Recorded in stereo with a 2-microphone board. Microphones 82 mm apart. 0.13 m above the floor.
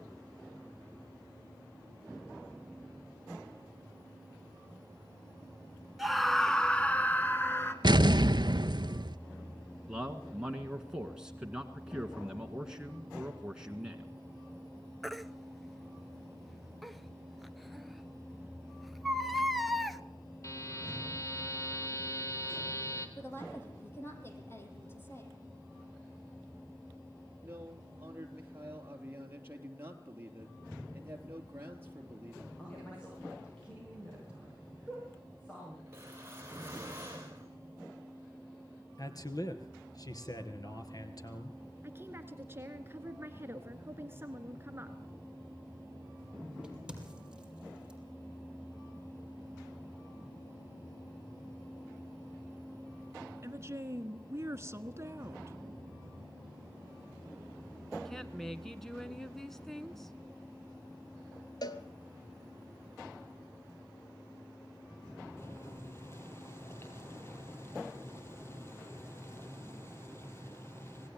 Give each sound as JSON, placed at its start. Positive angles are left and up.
{"t": 6.0, "sound": "a scream", "side_deg": -5, "distance_m": 1.4}
{"t": 7.8, "sound": "an explosion", "side_deg": -65, "distance_m": 0.6}
{"t": 9.9, "sound": "a man speaking", "side_deg": -10, "distance_m": 1.6}
{"t": 15.0, "sound": "a baby crying", "side_deg": 0, "distance_m": 0.8}
{"t": 20.4, "sound": "a buzzer", "side_deg": 40, "distance_m": 2.0}
{"t": 23.2, "sound": "a woman speaking", "side_deg": 30, "distance_m": 5.0}
{"t": 27.4, "sound": "a man speaking", "side_deg": -25, "distance_m": 3.0}
{"t": 32.6, "sound": "a woman speaking", "side_deg": 15, "distance_m": 9.5}
{"t": 35.9, "sound": "a whoosh", "side_deg": -25, "distance_m": 8.5}
{"t": 39.0, "sound": "a man speaking", "side_deg": 50, "distance_m": 3.0}
{"t": 41.8, "sound": "a woman speaking", "side_deg": -30, "distance_m": 1.8}
{"t": 46.6, "sound": "a crack", "side_deg": -10, "distance_m": 5.0}
{"t": 53.4, "sound": "a woman speaking", "side_deg": -35, "distance_m": 1.3}
{"t": 58.0, "sound": "a woman speaking", "side_deg": 5, "distance_m": 1.2}
{"t": 61.6, "sound": "a cowbell", "side_deg": 55, "distance_m": 1.5}
{"t": 65.4, "sound": "boiling", "side_deg": 30, "distance_m": 4.0}